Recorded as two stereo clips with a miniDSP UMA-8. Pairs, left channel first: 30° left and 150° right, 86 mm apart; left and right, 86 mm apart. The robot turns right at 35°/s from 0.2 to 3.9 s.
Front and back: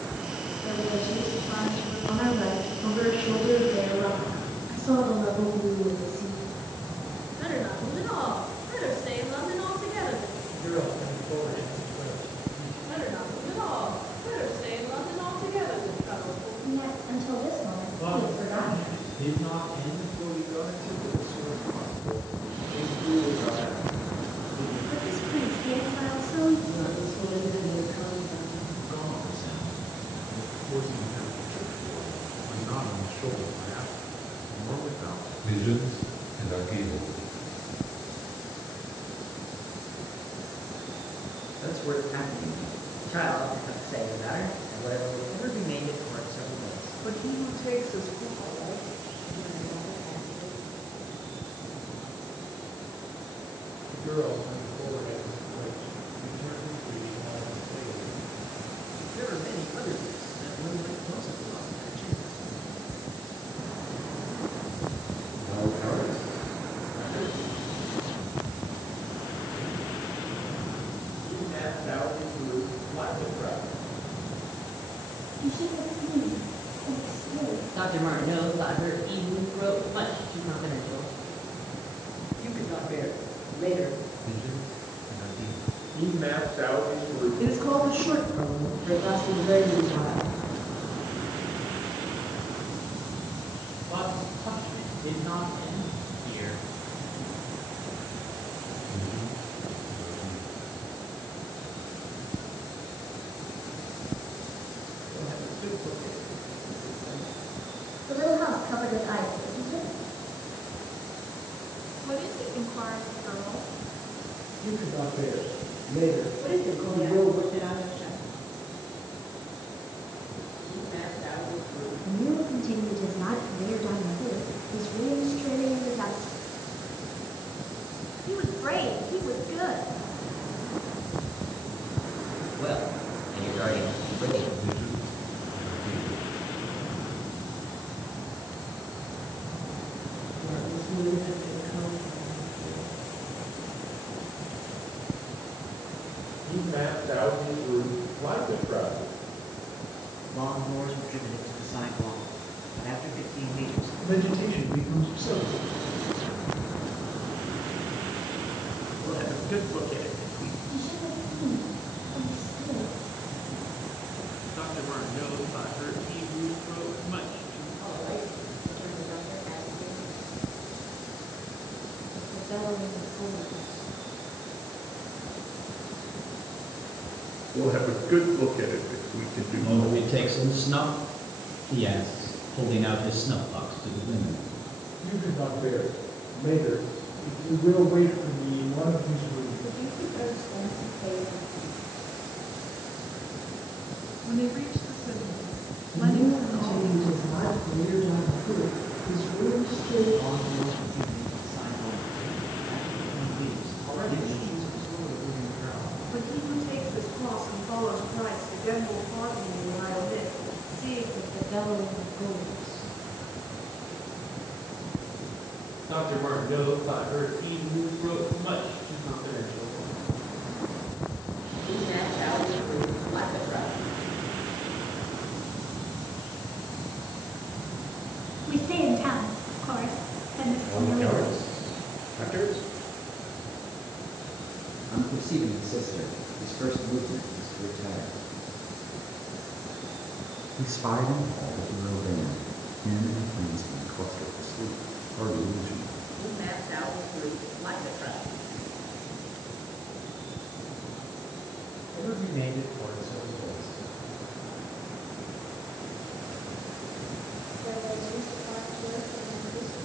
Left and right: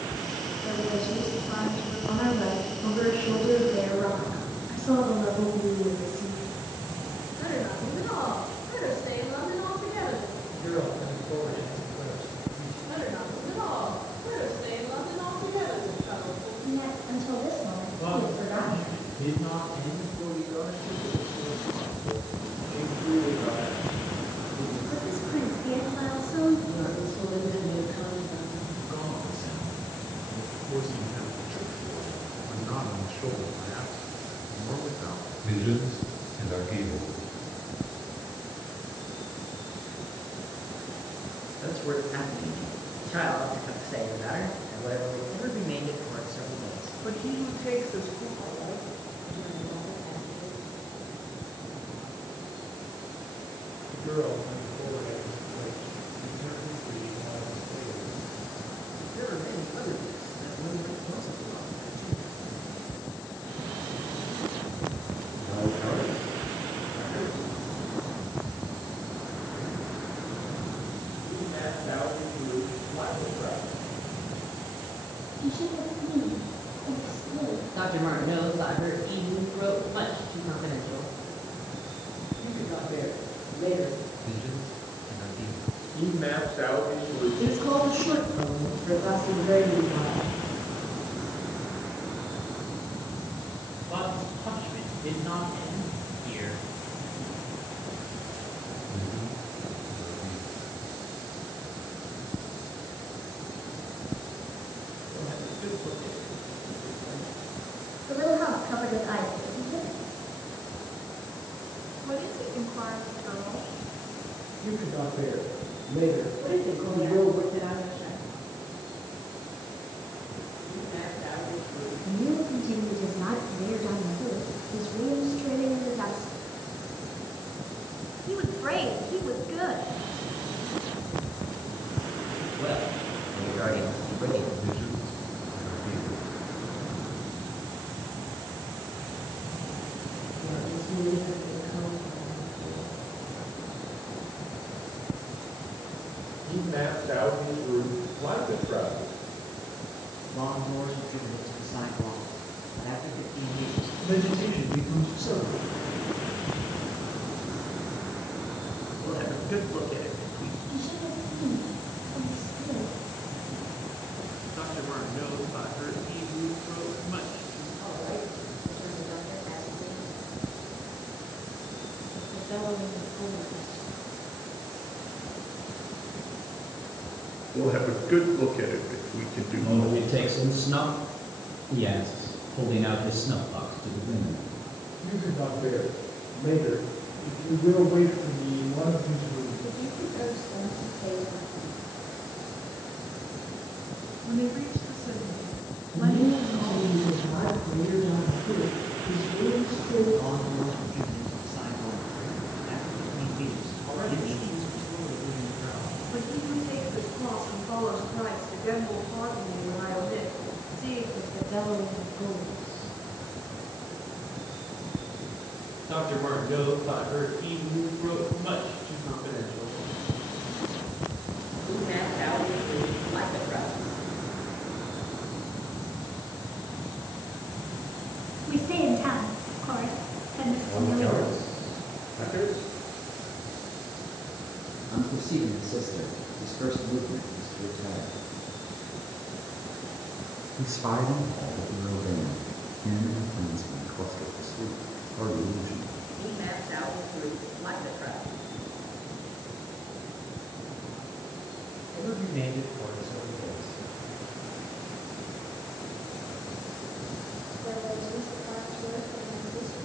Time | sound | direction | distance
0.6 | a woman speaking | 25° left | 1.2 m
2.1 | a woman speaking | 105° left | 2 m
7.4 | a woman speaking | 125° left | 1.5 m
10.5 | a man speaking | 75° left | 3.5 m
12.9 | a woman speaking | 85° right | 2.5 m
16.6 | a woman speaking | 130° right | 3 m
18.0 | a man speaking | 85° left | 3 m
20.2 | a man speaking | 125° right | 1.2 m
24.9 | a woman speaking | 110° left | 1.6 m
26.7 | a woman speaking | 35° left | 3.5 m
28.8 | a man speaking | 30° left | 3 m
30.5 | a man speaking | 165° right | 1.5 m
35.4 | a man speaking | 25° right | 2.5 m
41.6 | a man speaking | 25° left | 2 m
43.0 | a man speaking | 10° right | 1.5 m
45.3 | a man speaking | 20° right | 1.6 m
47.0 | a woman speaking | 30° left | 1.5 m
48.4 | a woman speaking | 65° left | 4 m
53.9 | a man speaking | 130° right | 2.5 m
59.2 | a man speaking | 120° left | 1.4 m
65.4 | a man speaking | 165° right | 1.8 m
71.2 | a man speaking | 90° left | 2.5 m
75.4 | a woman speaking | 120° right | 3.5 m
77.8 | a man speaking | 125° right | 3 m
82.4 | a man speaking | 105° left | 2.5 m
84.2 | a man speaking | 160° right | 1.1 m
86.0 | a man speaking | 160° left | 1.5 m
87.4 | a woman speaking | 110° right | 2 m
93.9 | a man speaking | 150° right | 2.5 m
98.9 | a man speaking | 145° right | 1.5 m
105.1 | a man speaking | 160° right | 3.5 m
108.1 | a woman speaking | 140° right | 1.9 m
112.0 | a woman speaking | 75° right | 1.2 m
114.6 | a man speaking | 100° right | 3.5 m
116.4 | a woman speaking | 80° right | 1.7 m
120.7 | a man speaking | 25° left | 3 m
122.0 | a woman speaking | 40° right | 1.1 m
128.3 | a woman speaking | 5° right | 1.1 m
132.6 | a man speaking | 85° right | 1.3 m
134.6 | a man speaking | 30° left | 1.4 m
140.4 | a woman speaking | 135° left | 2.5 m
146.4 | a man speaking | 130° right | 4 m
150.3 | a man speaking | 90° left | 2.5 m
154.0 | a man speaking | 45° left | 3.5 m
159.0 | a man speaking | 65° left | 1.2 m
160.7 | a woman speaking | 120° right | 3 m
164.6 | a man speaking | 70° left | 1.1 m
167.8 | a woman speaking | 115° right | 2 m
172.1 | a woman speaking | 35° left | 1.1 m
177.5 | a man speaking | 170° left | 2 m
179.6 | a man speaking | 110° right | 1.7 m
185.0 | a man speaking | 55° left | 3 m
189.6 | a woman speaking | 65° left | 3 m
194.2 | a woman speaking | 100° right | 1.3 m
195.9 | a woman speaking | 50° left | 2.5 m
200.2 | a man speaking | 165° right | 3.5 m
203.8 | a man speaking | 115° right | 1.4 m
206.1 | a woman speaking | 40° left | 2 m
211.2 | a woman speaking | 100° left | 1.3 m
215.9 | a man speaking | 140° right | 3.5 m
221.7 | a man speaking | 25° left | 2.5 m
228.5 | a woman speaking | 110° right | 1.2 m
230.6 | a man speaking | 135° left | 2 m
234.9 | a man speaking | 95° right | 1.6 m
240.6 | a man speaking | 115° right | 1.5 m
246.2 | a man speaking | 120° right | 1.2 m
251.9 | a man speaking | 5° right | 2.5 m
257.6 | a woman speaking | 155° right | 3.5 m